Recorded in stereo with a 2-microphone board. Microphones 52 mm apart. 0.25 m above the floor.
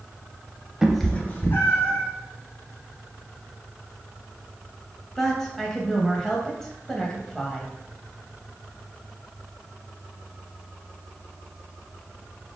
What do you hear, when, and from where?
0.8 s a cat meowing: 10° right (ahead or behind), 0.6 m; by 2.0 s 50° left (ahead or behind), 1.6 m
5.2 s a woman speaking: 10° left (ahead or behind), 1.0 m